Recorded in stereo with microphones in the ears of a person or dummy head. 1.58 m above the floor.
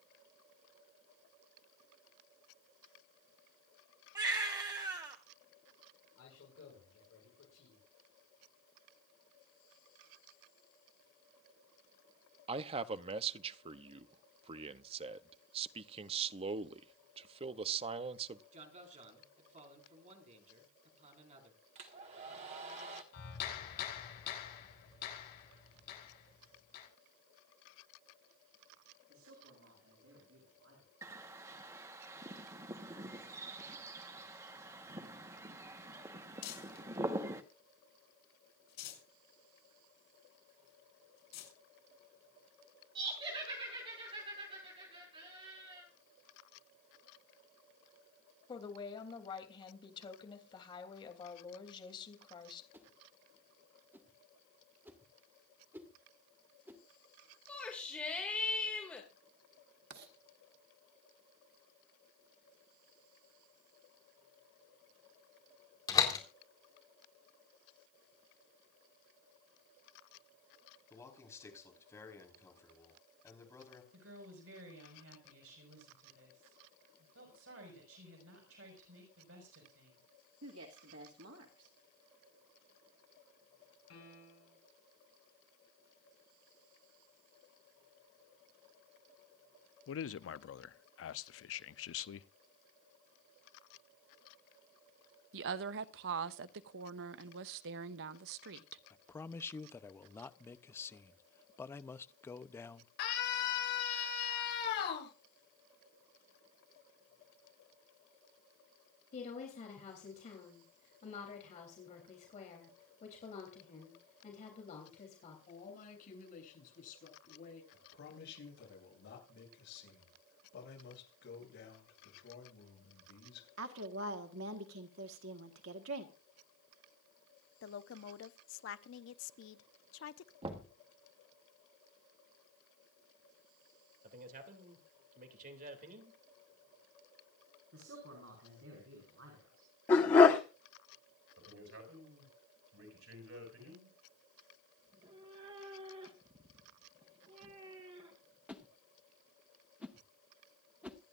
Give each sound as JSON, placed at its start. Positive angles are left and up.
{"t": 4.2, "sound": "a baby crying", "side_deg": -20, "distance_m": 0.9}
{"t": 6.2, "sound": "a man speaking", "side_deg": 85, "distance_m": 6.5}
{"t": 12.5, "sound": "a man speaking", "side_deg": -35, "distance_m": 0.8}
{"t": 18.5, "sound": "a man speaking", "side_deg": -40, "distance_m": 5.0}
{"t": 21.8, "sound": "a hair dryer", "side_deg": -30, "distance_m": 1.3}
{"t": 23.1, "sound": "a clap", "side_deg": 55, "distance_m": 10.0}
{"t": 29.1, "sound": "a man speaking", "side_deg": -90, "distance_m": 7.5}
{"t": 31.0, "sound": "a bird", "side_deg": -20, "distance_m": 1.1}
{"t": 36.4, "sound": "crumpling", "side_deg": 60, "distance_m": 6.5}
{"t": 43.0, "sound": "laughter", "side_deg": -30, "distance_m": 6.5}
{"t": 48.5, "sound": "a woman speaking", "side_deg": 25, "distance_m": 3.0}
{"t": 52.7, "sound": "a whoosh", "side_deg": -15, "distance_m": 2.5}
{"t": 57.5, "sound": "a shout", "side_deg": 5, "distance_m": 2.5}
{"t": 59.9, "sound": "writing", "side_deg": -55, "distance_m": 1.4}
{"t": 65.9, "sound": "a door slam", "side_deg": 25, "distance_m": 4.0}
{"t": 70.9, "sound": "a man speaking", "side_deg": 20, "distance_m": 4.5}
{"t": 73.9, "sound": "a woman speaking", "side_deg": -75, "distance_m": 5.5}
{"t": 80.4, "sound": "a woman speaking", "side_deg": -65, "distance_m": 2.0}
{"t": 83.9, "sound": "a piano", "side_deg": 85, "distance_m": 6.5}
{"t": 89.9, "sound": "a man speaking", "side_deg": 65, "distance_m": 0.7}
{"t": 95.3, "sound": "a woman speaking", "side_deg": -65, "distance_m": 0.8}
{"t": 98.9, "sound": "a man speaking", "side_deg": 15, "distance_m": 0.7}
{"t": 103.0, "sound": "a scream", "side_deg": 65, "distance_m": 9.0}
{"t": 109.1, "sound": "a woman speaking", "side_deg": 40, "distance_m": 3.5}
{"t": 115.5, "sound": "a woman speaking", "side_deg": 50, "distance_m": 8.5}
{"t": 117.7, "sound": "a man speaking", "side_deg": 65, "distance_m": 9.5}
{"t": 123.6, "sound": "a woman speaking", "side_deg": -70, "distance_m": 1.7}
{"t": 127.6, "sound": "a woman speaking", "side_deg": 65, "distance_m": 0.8}
{"t": 130.4, "sound": "knocking", "side_deg": -35, "distance_m": 1.8}
{"t": 134.0, "sound": "a man speaking", "side_deg": -50, "distance_m": 3.0}
{"t": 137.7, "sound": "a man speaking", "side_deg": -70, "distance_m": 5.5}
{"t": 139.9, "sound": "a dog barking", "side_deg": 10, "distance_m": 1.1}
{"t": 141.4, "sound": "a man speaking", "side_deg": -80, "distance_m": 6.5}
{"t": 144.9, "sound": "a cat meowing", "side_deg": -30, "distance_m": 1.4}
{"t": 148.5, "sound": "a whoosh", "side_deg": -5, "distance_m": 0.9}